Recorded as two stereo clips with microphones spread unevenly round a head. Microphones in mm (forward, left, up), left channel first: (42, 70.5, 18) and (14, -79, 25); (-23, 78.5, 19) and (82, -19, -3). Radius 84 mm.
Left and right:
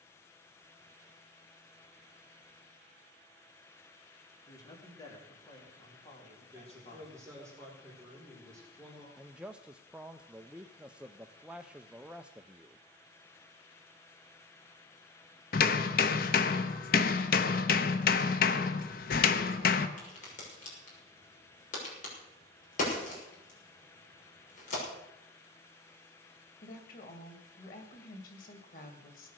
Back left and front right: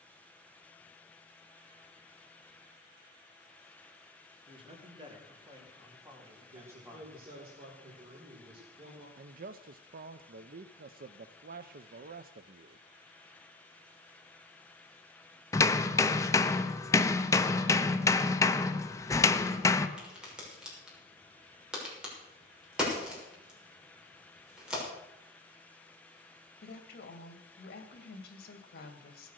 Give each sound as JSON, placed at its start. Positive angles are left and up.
{"t": 4.5, "sound": "a man speaking", "azimuth_deg": 10, "distance_m": 4.0}
{"t": 6.5, "sound": "a man speaking", "azimuth_deg": -5, "distance_m": 4.5}
{"t": 9.2, "sound": "a man speaking", "azimuth_deg": -15, "distance_m": 0.6}
{"t": 15.5, "sound": "hammering", "azimuth_deg": 85, "distance_m": 0.8}
{"t": 20.0, "sound": "a crack", "azimuth_deg": 40, "distance_m": 6.0}
{"t": 26.6, "sound": "a woman speaking", "azimuth_deg": 125, "distance_m": 2.5}